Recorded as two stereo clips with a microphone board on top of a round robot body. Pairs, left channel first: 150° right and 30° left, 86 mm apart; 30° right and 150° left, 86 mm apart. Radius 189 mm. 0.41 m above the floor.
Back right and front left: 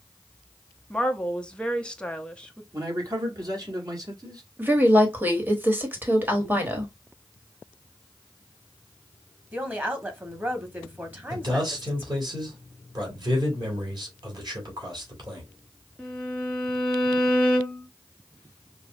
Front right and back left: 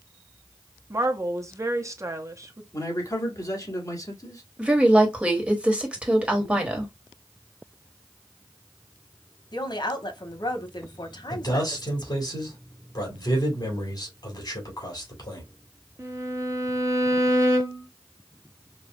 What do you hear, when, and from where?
0.9 s a woman speaking: 140° left, 1.0 m
2.7 s a man speaking: straight ahead, 1.9 m
4.6 s a woman speaking: 80° left, 1.5 m
9.5 s a woman speaking: 40° right, 1.4 m
11.3 s a man speaking: straight ahead, 3 m
16.0 s a violin: 145° left, 1.5 m